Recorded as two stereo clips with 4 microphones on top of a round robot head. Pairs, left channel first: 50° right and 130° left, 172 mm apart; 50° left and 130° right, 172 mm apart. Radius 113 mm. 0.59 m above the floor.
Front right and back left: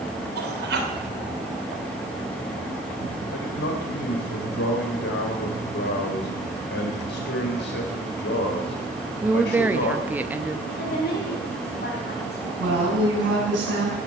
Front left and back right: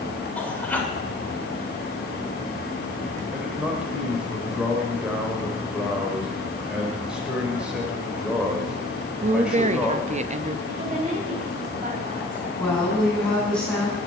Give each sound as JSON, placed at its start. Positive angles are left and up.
{"t": 0.3, "sound": "a man speaking", "azimuth_deg": 130, "distance_m": 3.0}
{"t": 3.3, "sound": "a man speaking", "azimuth_deg": -45, "distance_m": 3.5}
{"t": 9.2, "sound": "a woman speaking", "azimuth_deg": -155, "distance_m": 0.8}
{"t": 10.7, "sound": "a woman speaking", "azimuth_deg": -80, "distance_m": 4.0}
{"t": 12.6, "sound": "a woman speaking", "azimuth_deg": 140, "distance_m": 7.5}